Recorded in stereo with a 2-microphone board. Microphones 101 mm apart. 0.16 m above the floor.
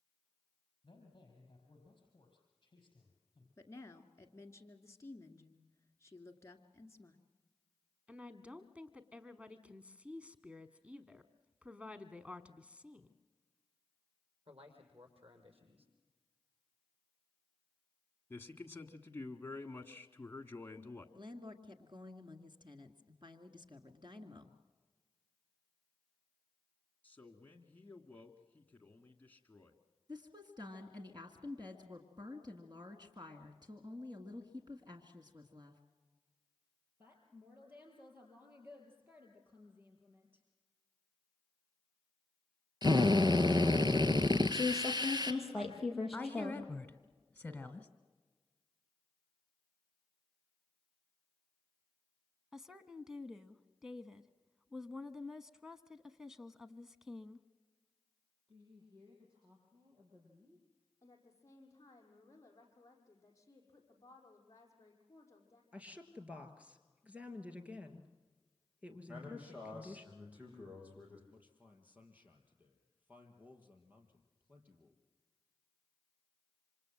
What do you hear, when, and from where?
0.8 s a man speaking: 50° left (ahead or behind), 5 m
3.6 s a woman speaking: 30° left (ahead or behind), 2 m
8.1 s a woman speaking: 10° right (ahead or behind), 1.1 m
14.5 s a man speaking: 65° right (ahead or behind), 5.5 m
18.3 s a man speaking: 20° left (ahead or behind), 1.4 m
21.1 s a woman speaking: 50° right (ahead or behind), 1.9 m
27.0 s a man speaking: 15° left (ahead or behind), 2 m
30.1 s a woman speaking: 45° right (ahead or behind), 2.0 m
37.0 s a woman speaking: 20° right (ahead or behind), 4 m
42.8 s a drill: 45° right (ahead or behind), 1.6 m
44.5 s a woman speaking: centre (ahead or behind), 5.5 m
46.1 s a woman speaking: 10° left (ahead or behind), 1.3 m
52.5 s a woman speaking: 5° right (ahead or behind), 1.0 m
58.5 s a woman speaking: 50° right (ahead or behind), 6.5 m
61.0 s a woman speaking: 30° left (ahead or behind), 6 m
65.7 s a woman speaking: 10° right (ahead or behind), 3 m
69.1 s a man speaking: 15° right (ahead or behind), 8 m
71.3 s a man speaking: 15° right (ahead or behind), 4 m